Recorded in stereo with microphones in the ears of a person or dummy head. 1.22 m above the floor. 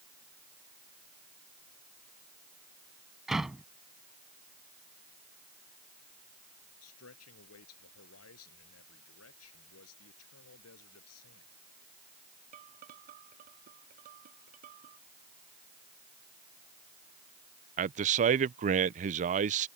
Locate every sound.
3.3 s a door slam: 5° right (ahead or behind)
6.8 s a man speaking: 85° left
12.5 s dishes clattering: 45° right (ahead or behind)
17.8 s a man speaking: 40° right (ahead or behind)